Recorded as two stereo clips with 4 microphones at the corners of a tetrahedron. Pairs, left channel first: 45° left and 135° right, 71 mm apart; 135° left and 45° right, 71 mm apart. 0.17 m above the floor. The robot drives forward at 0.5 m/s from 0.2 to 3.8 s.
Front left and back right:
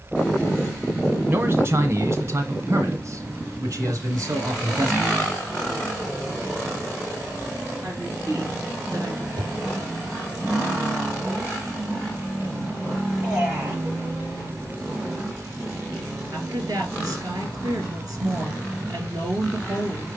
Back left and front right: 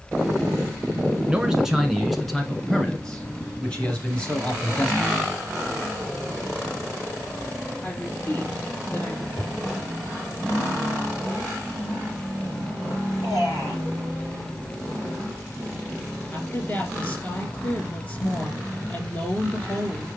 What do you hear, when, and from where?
1.3 s a man speaking: 115° right, 1.4 m; by 5.2 s 155° right, 2 m
7.8 s a woman speaking: 160° right, 2 m
9.3 s a whoosh: 150° right, 1.4 m
13.2 s a man speaking: 155° left, 3 m
16.3 s a woman speaking: 160° right, 3 m